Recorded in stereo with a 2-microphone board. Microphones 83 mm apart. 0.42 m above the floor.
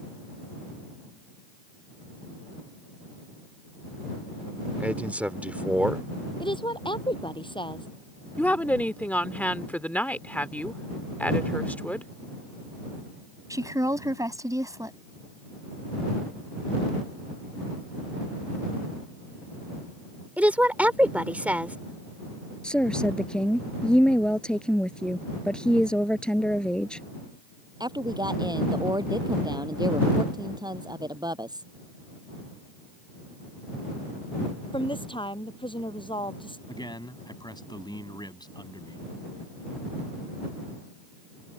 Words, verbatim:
eighteen seventy-four. It is what everybody says. You haven't anything on hand for the night, have you? Added Hurstwood. She curled her fastidious lip. It is what everybody says. Sir, said the king, ye may well take him with you, but he is over tender of age. After we got in, the ore did come down, and there were fourteen tons of it above us. From this time, the prisoner resolved to... Again, I pressed the lean ribs under me.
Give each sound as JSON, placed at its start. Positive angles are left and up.
{"t": 4.8, "sound": "a man speaking", "side_deg": -20}
{"t": 6.4, "sound": "a woman speaking", "side_deg": 80}
{"t": 8.4, "sound": "a woman speaking", "side_deg": 20}
{"t": 13.5, "sound": "a woman speaking", "side_deg": -45}
{"t": 20.4, "sound": "a woman speaking", "side_deg": -20}
{"t": 22.6, "sound": "a woman speaking", "side_deg": 10}
{"t": 27.8, "sound": "a woman speaking", "side_deg": -55}
{"t": 34.7, "sound": "a woman speaking", "side_deg": 85}
{"t": 36.7, "sound": "a man speaking", "side_deg": 60}